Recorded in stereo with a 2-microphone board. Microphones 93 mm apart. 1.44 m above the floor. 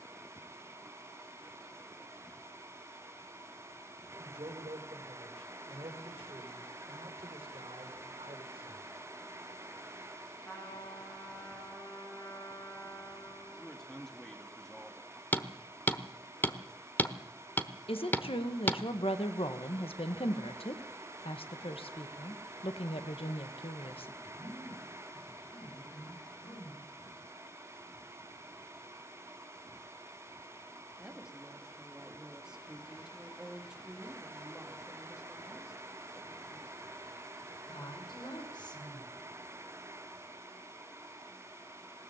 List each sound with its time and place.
4.2 s a man speaking: 80° right, 4.5 m
10.4 s a trumpet: 20° left (ahead or behind), 9.5 m
13.5 s a man speaking: 5° left (ahead or behind), 2 m
15.3 s hammering: 20° left (ahead or behind), 1.1 m
17.9 s a woman speaking: 85° left, 1.6 m
24.2 s a man speaking: 80° left, 6 m
31.0 s a woman speaking: 10° right (ahead or behind), 3 m
37.7 s a woman speaking: 55° left (ahead or behind), 5 m